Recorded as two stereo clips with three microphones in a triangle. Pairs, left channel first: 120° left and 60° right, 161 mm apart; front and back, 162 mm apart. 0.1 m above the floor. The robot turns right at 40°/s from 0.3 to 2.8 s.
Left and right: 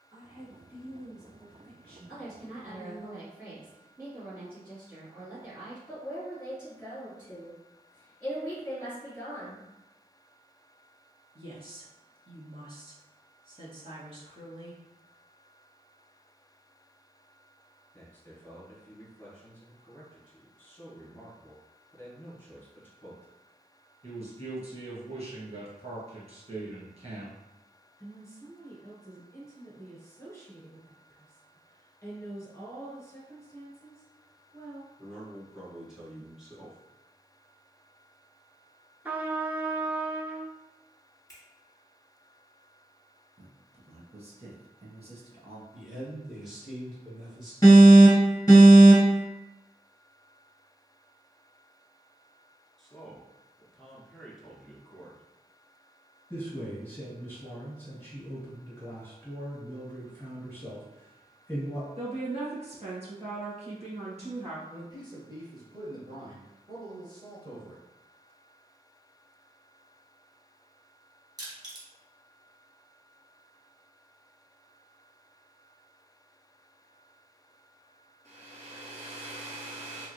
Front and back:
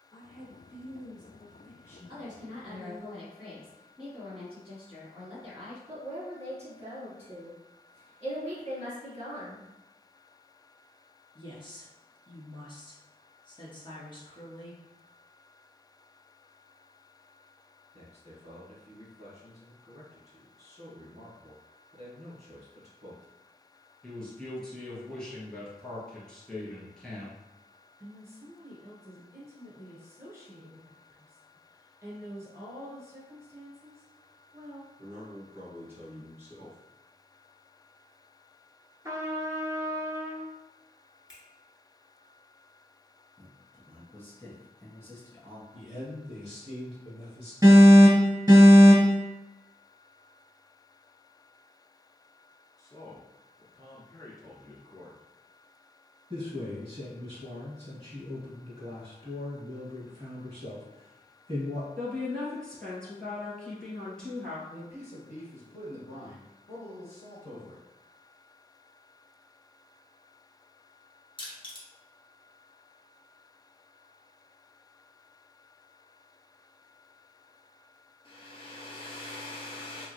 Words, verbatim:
I had feelings of affection. Others cannot utter a poetic phrase, make a romantic gesture, or let their eyes... But where were they to go to? In a week they must be gone. Yes, you must, said Cyrus cruelly. Next there followed a few reflections of a rectitude so remarkable that I had no choice but to quote them. He was guilty of wishing that Park had stayed in camp. And when somebody else is intimately associated with that person and knows all the circumstances, well... Ron will probably tell you himself. The lad was stiff and resisted all. He hadn't the esteemed beneficent. So, what Tom Perry told you in court. This way, said Miss Lawrence, and she opened the glass door, and Mildred found herself in what... There'll be enough expense without our keeping our two house. When a piece of beef is put in the brine, pour a little salt over it.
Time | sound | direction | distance
0.1 | a woman speaking | 10° right | 1.8 m
2.1 | a woman speaking | 140° right | 1.8 m
5.9 | a woman speaking | 170° right | 1.9 m
11.3 | a woman speaking | 35° right | 1.4 m
17.9 | a man speaking | 170° right | 1.7 m
24.0 | a man speaking | 85° right | 1.5 m
28.0 | a woman speaking | 150° left | 1.2 m
35.0 | a man speaking | 140° right | 1.3 m
39.0 | a trumpet | 130° right | 0.5 m
41.3 | a finger snap | 105° left | 1.1 m
43.4 | a man speaking | 65° right | 1.4 m
45.7 | a man speaking | 20° left | 1.5 m
47.6 | an alarm | 145° left | 1.4 m
52.8 | a man speaking | 30° left | 1.1 m
56.3 | a man speaking | 175° right | 1.7 m
62.0 | a woman speaking | 85° right | 1.7 m
64.7 | a man speaking | 10° right | 1.6 m
71.4 | crushing | 20° right | 1.1 m
78.2 | a hair dryer | 40° right | 1.0 m